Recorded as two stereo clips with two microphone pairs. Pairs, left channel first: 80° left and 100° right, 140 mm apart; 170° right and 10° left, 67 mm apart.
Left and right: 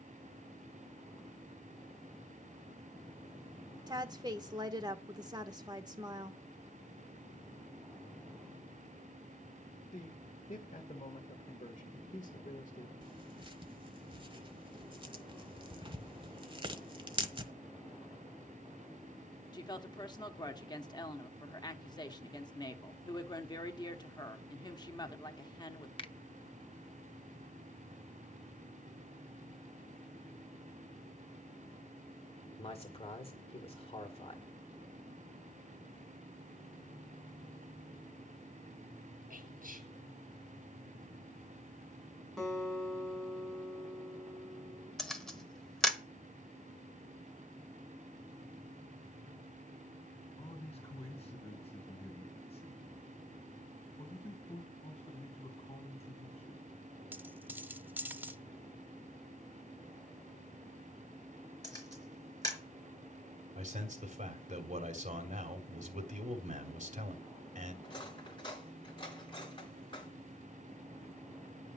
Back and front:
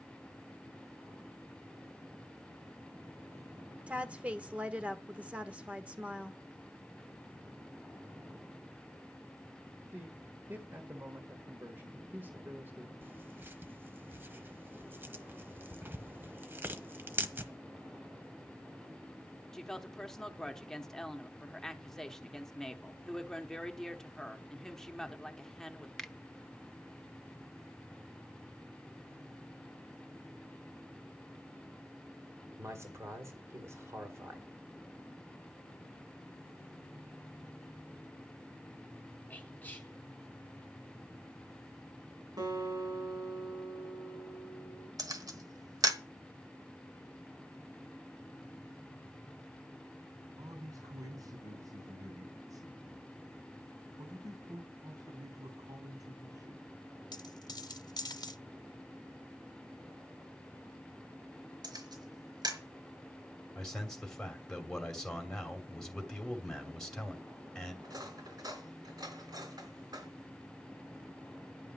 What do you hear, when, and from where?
3.9 s a woman speaking: 50° right, 1.1 m
9.9 s a man speaking: 60° left, 1.6 m
13.0 s tearing paper: 45° right, 1.2 m
19.5 s a woman speaking: 115° left, 1.2 m
26.0 s a finger snap: 115° left, 0.9 m
32.6 s a man speaking: 50° left, 2 m
39.3 s whispering: 100° right, 3.5 m
42.4 s a guitar: 5° right, 5 m
45.0 s a camera shutter: 5° right, 1.3 m
50.4 s a man speaking: 35° left, 3 m
57.1 s a dropped coin: 175° right, 0.7 m
61.6 s a camera shutter: 15° left, 4.5 m
63.5 s a man speaking: 85° right, 2.5 m
67.8 s cutlery clinking: 25° left, 3 m